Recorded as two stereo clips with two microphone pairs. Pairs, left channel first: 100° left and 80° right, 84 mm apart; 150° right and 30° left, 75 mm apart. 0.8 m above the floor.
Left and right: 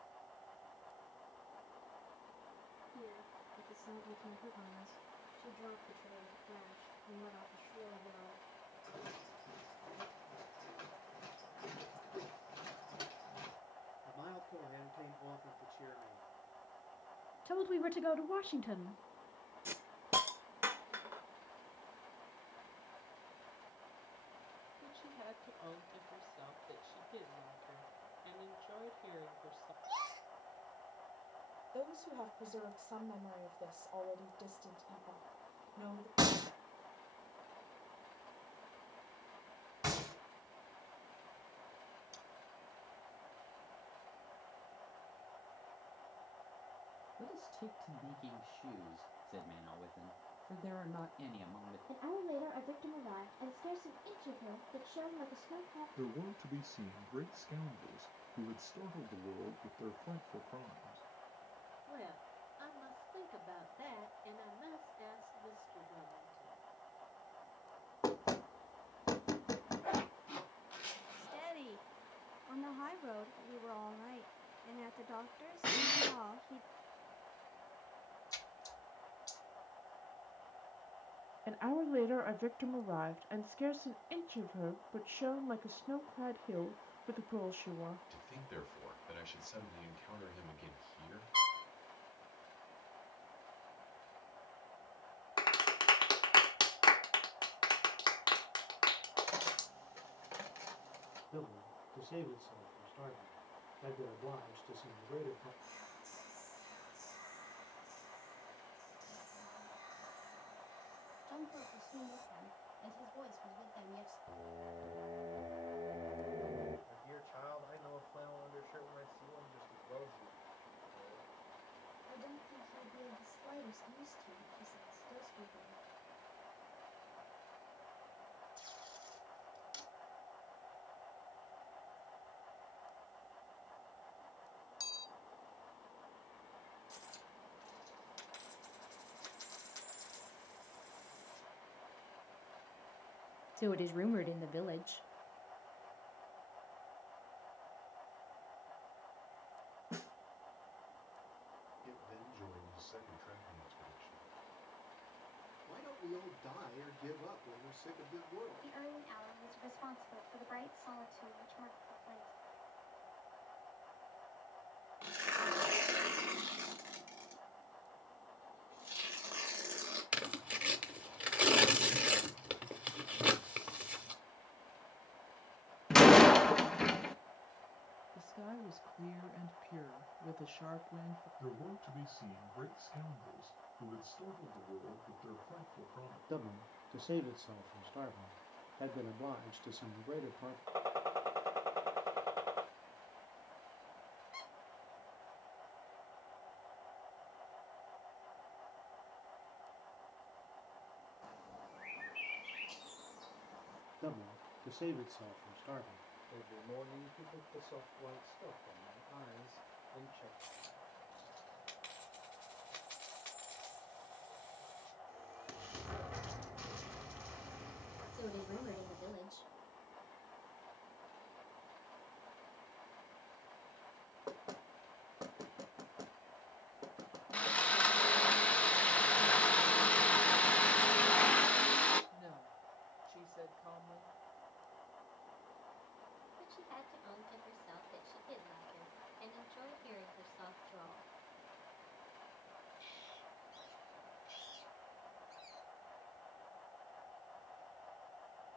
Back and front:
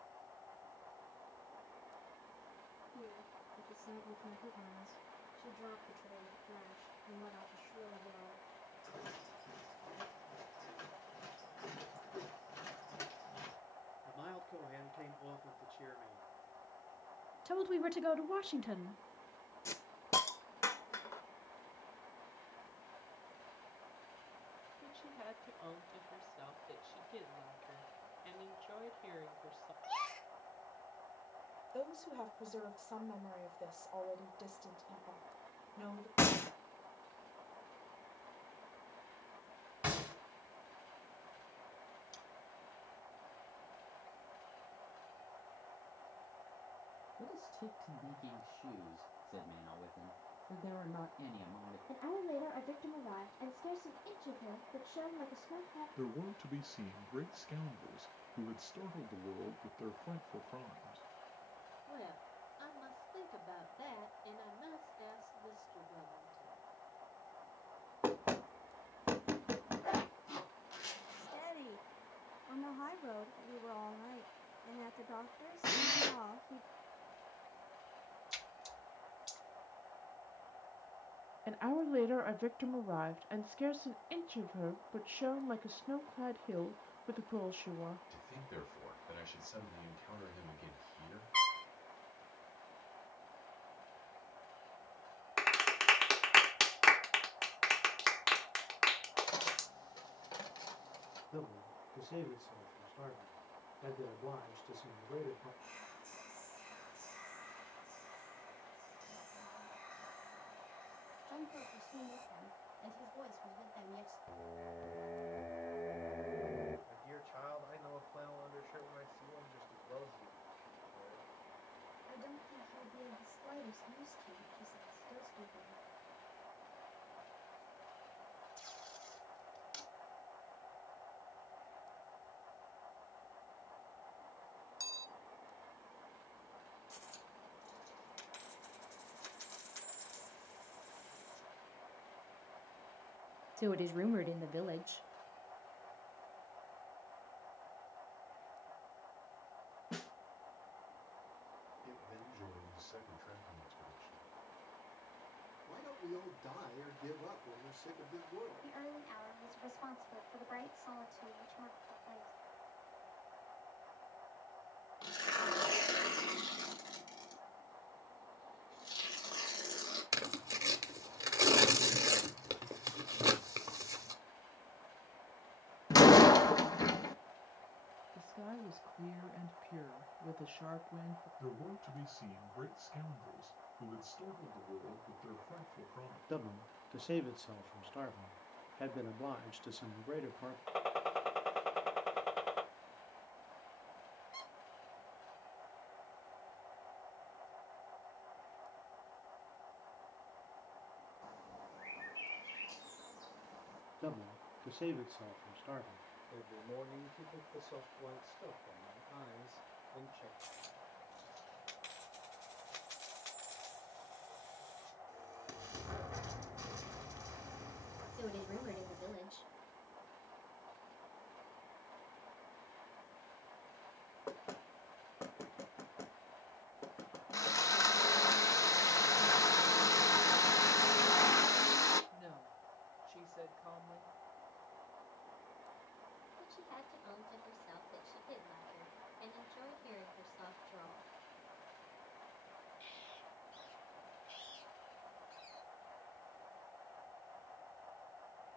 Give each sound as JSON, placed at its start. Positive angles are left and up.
{"t": 2.9, "sound": "a woman speaking", "azimuth_deg": 145, "distance_m": 5.0}
{"t": 8.8, "sound": "a rattle", "azimuth_deg": 160, "distance_m": 5.0}
{"t": 12.6, "sound": "a microwave", "azimuth_deg": -100, "distance_m": 1.4}
{"t": 14.1, "sound": "a man speaking", "azimuth_deg": 135, "distance_m": 2.5}
{"t": 17.4, "sound": "a woman speaking", "azimuth_deg": 95, "distance_m": 0.8}
{"t": 19.6, "sound": "a hiss", "azimuth_deg": -130, "distance_m": 0.6}
{"t": 24.8, "sound": "a woman speaking", "azimuth_deg": -70, "distance_m": 1.7}
{"t": 29.8, "sound": "a gasp", "azimuth_deg": -75, "distance_m": 0.6}
{"t": 31.7, "sound": "a woman speaking", "azimuth_deg": -65, "distance_m": 2.0}
{"t": 36.2, "sound": "a gunshot", "azimuth_deg": -100, "distance_m": 0.8}
{"t": 39.8, "sound": "a gunshot", "azimuth_deg": -40, "distance_m": 2.0}
{"t": 42.1, "sound": "scissors", "azimuth_deg": -135, "distance_m": 2.0}
{"t": 47.2, "sound": "a man speaking", "azimuth_deg": -175, "distance_m": 1.0}
{"t": 51.9, "sound": "a woman speaking", "azimuth_deg": -115, "distance_m": 1.2}
{"t": 56.0, "sound": "a man speaking", "azimuth_deg": -50, "distance_m": 0.6}
{"t": 61.9, "sound": "a woman speaking", "azimuth_deg": -145, "distance_m": 2.5}
{"t": 68.0, "sound": "knocking", "azimuth_deg": 85, "distance_m": 1.0}
{"t": 69.8, "sound": "a zipper", "azimuth_deg": 170, "distance_m": 3.5}
{"t": 71.2, "sound": "a woman speaking", "azimuth_deg": -160, "distance_m": 0.9}
{"t": 75.6, "sound": "a drill", "azimuth_deg": 175, "distance_m": 4.0}
{"t": 78.3, "sound": "a splash", "azimuth_deg": 115, "distance_m": 1.2}
{"t": 81.5, "sound": "a woman speaking", "azimuth_deg": -25, "distance_m": 0.8}
{"t": 88.1, "sound": "a man speaking", "azimuth_deg": -170, "distance_m": 3.5}
{"t": 91.3, "sound": "a trumpet", "azimuth_deg": -80, "distance_m": 1.2}
{"t": 95.4, "sound": "a clap", "azimuth_deg": 125, "distance_m": 0.8}
{"t": 99.3, "sound": "cutlery clinking", "azimuth_deg": -140, "distance_m": 1.7}
{"t": 101.3, "sound": "a man speaking", "azimuth_deg": 165, "distance_m": 5.5}
{"t": 105.6, "sound": "whispering", "azimuth_deg": 140, "distance_m": 3.0}
{"t": 111.3, "sound": "a woman speaking", "azimuth_deg": 155, "distance_m": 4.5}
{"t": 114.3, "sound": "singing", "azimuth_deg": -70, "distance_m": 1.3}
{"t": 116.9, "sound": "a man speaking", "azimuth_deg": 155, "distance_m": 3.5}
{"t": 122.1, "sound": "a woman speaking", "azimuth_deg": 145, "distance_m": 4.0}
{"t": 128.6, "sound": "tape being pulled", "azimuth_deg": -75, "distance_m": 3.0}
{"t": 134.8, "sound": "a bell", "azimuth_deg": 65, "distance_m": 0.5}
{"t": 136.9, "sound": "a dropped coin", "azimuth_deg": 155, "distance_m": 5.5}
{"t": 143.6, "sound": "a woman speaking", "azimuth_deg": 60, "distance_m": 0.5}
{"t": 149.9, "sound": "a snare drum", "azimuth_deg": -65, "distance_m": 0.8}
{"t": 151.8, "sound": "a man speaking", "azimuth_deg": 175, "distance_m": 4.5}
{"t": 155.7, "sound": "a man speaking", "azimuth_deg": 175, "distance_m": 2.5}
{"t": 158.6, "sound": "a woman speaking", "azimuth_deg": 170, "distance_m": 5.5}
{"t": 165.0, "sound": "tearing paper", "azimuth_deg": -145, "distance_m": 2.0}
{"t": 170.1, "sound": "tearing paper", "azimuth_deg": -5, "distance_m": 1.0}
{"t": 175.9, "sound": "a door slam", "azimuth_deg": 180, "distance_m": 0.6}
{"t": 178.2, "sound": "a woman speaking", "azimuth_deg": -10, "distance_m": 0.9}
{"t": 181.4, "sound": "a man speaking", "azimuth_deg": 175, "distance_m": 5.5}
{"t": 186.3, "sound": "a man speaking", "azimuth_deg": -65, "distance_m": 1.1}
{"t": 190.7, "sound": "a gunshot", "azimuth_deg": -55, "distance_m": 0.7}
{"t": 194.3, "sound": "a squeak", "azimuth_deg": -155, "distance_m": 2.0}
{"t": 201.2, "sound": "a bird", "azimuth_deg": -170, "distance_m": 1.3}
{"t": 204.0, "sound": "a man speaking", "azimuth_deg": -40, "distance_m": 1.4}
{"t": 206.3, "sound": "a man speaking", "azimuth_deg": 160, "distance_m": 3.5}
{"t": 210.4, "sound": "a dropped coin", "azimuth_deg": 165, "distance_m": 6.0}
{"t": 215.1, "sound": "an explosion", "azimuth_deg": -15, "distance_m": 2.5}
{"t": 218.1, "sound": "a woman speaking", "azimuth_deg": 145, "distance_m": 3.5}
{"t": 224.3, "sound": "knocking", "azimuth_deg": -105, "distance_m": 0.9}
{"t": 227.3, "sound": "sawing", "azimuth_deg": 170, "distance_m": 0.6}
{"t": 232.1, "sound": "a woman speaking", "azimuth_deg": -65, "distance_m": 2.0}
{"t": 236.4, "sound": "a woman speaking", "azimuth_deg": 175, "distance_m": 3.5}
{"t": 242.8, "sound": "a bird", "azimuth_deg": 145, "distance_m": 5.5}